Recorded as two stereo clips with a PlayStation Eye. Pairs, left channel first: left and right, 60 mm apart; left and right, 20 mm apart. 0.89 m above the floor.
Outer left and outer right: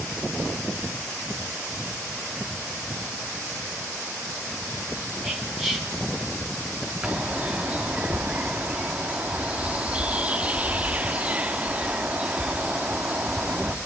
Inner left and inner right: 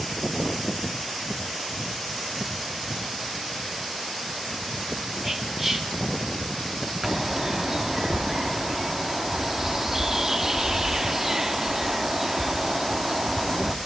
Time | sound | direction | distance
5.2 | whispering | 5° right (ahead or behind) | 7 m
7.0 | a bird | 20° right (ahead or behind) | 1.2 m